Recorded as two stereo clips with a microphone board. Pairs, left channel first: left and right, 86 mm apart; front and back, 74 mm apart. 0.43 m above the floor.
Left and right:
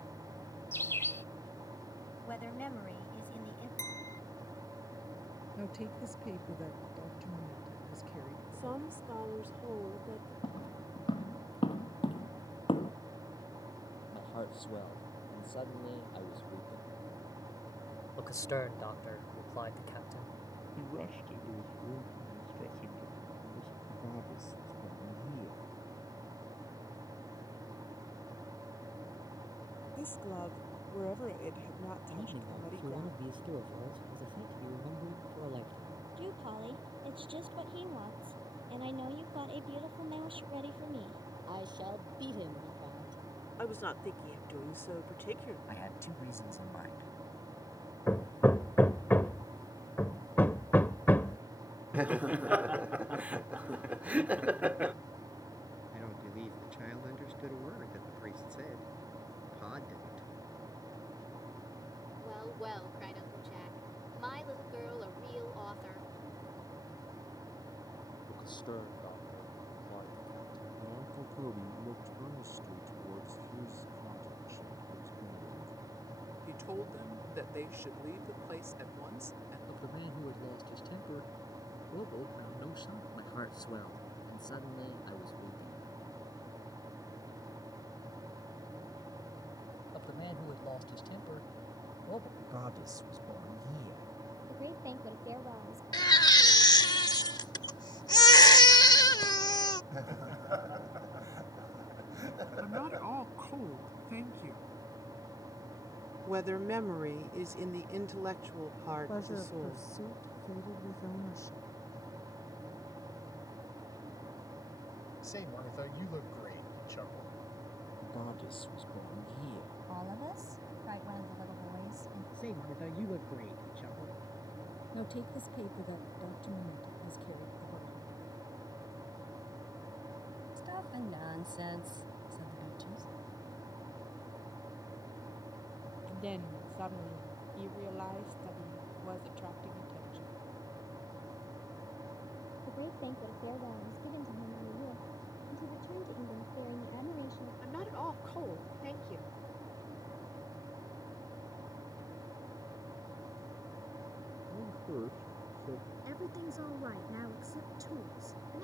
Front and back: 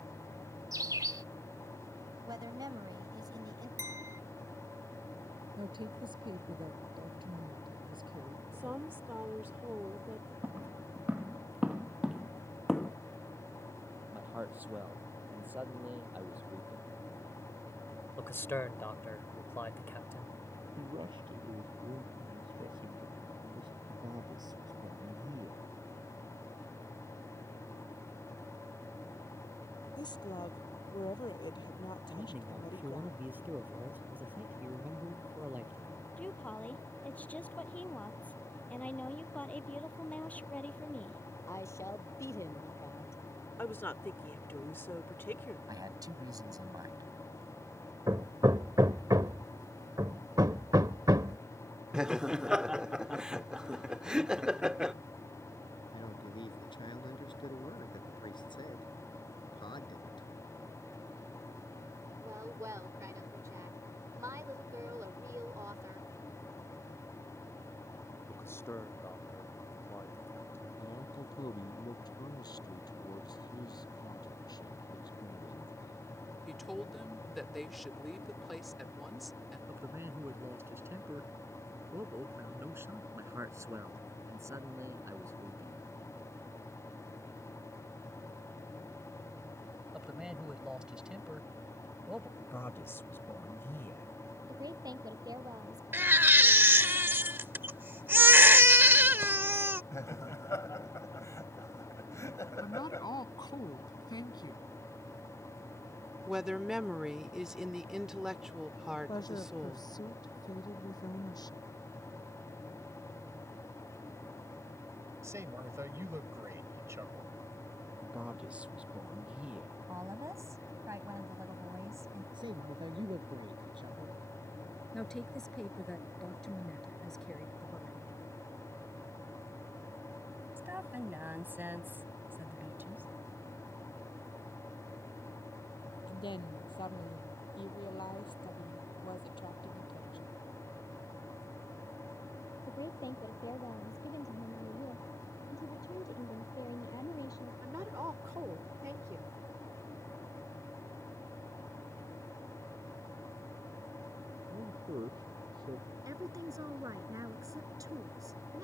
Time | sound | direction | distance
0.7 | a bird | 145° left | ?
2.2 | a woman speaking | 160° left | ?
3.8 | a clink | 135° left | ?
5.6 | a woman speaking | 175° right | ?
8.5 | a woman speaking | 140° right | ?
10.4 | footsteps | 115° left | ?
14.1 | a man speaking | 110° left | ?
18.2 | a man speaking | 50° left | ?
20.8 | a man speaking | 170° left | ?
23.9 | a man speaking | 145° left | ?
30.0 | a woman speaking | 25° left | ?
32.1 | a man speaking | 115° right | ?
36.2 | a woman speaking | 75° right | ?
41.5 | a woman speaking | 55° right | ?
43.6 | a woman speaking | 40° left | ?
45.7 | a man speaking | 150° left | ?
48.1 | hammering | 155° left | ?
51.9 | laughter | 120° right | ?
55.9 | a man speaking | 10° right | ?
62.2 | a woman speaking | 175° right | ?
68.3 | a man speaking | 55° left | ?
70.8 | a man speaking | 35° right | ?
76.5 | a woman speaking | 90° right | ?
79.7 | a man speaking | 120° left | ?
83.1 | a man speaking | 130° left | ?
89.9 | a man speaking | 100° left | ?
92.4 | a man speaking | 55° right | ?
94.5 | a woman speaking | 145° right | ?
95.9 | a baby crying | 120° left | ?
99.9 | laughter | 50° right | ?
102.6 | a woman speaking | 30° right | ?
106.3 | a woman speaking | 105° right | ?
108.9 | a woman speaking | 30° left | ?
115.2 | a man speaking | 135° left | ?
118.0 | a man speaking | 105° left | ?
119.9 | a woman speaking | 135° right | ?
122.3 | a man speaking | 165° left | ?
124.9 | a woman speaking | 80° left | ?
130.6 | a woman speaking | 120° right | ?
136.1 | a woman speaking | 10° right | ?
142.7 | a woman speaking | 40° left | ?
147.6 | a woman speaking | 160° left | ?
154.5 | a man speaking | 150° right | ?
156.1 | a woman speaking | 140° right | ?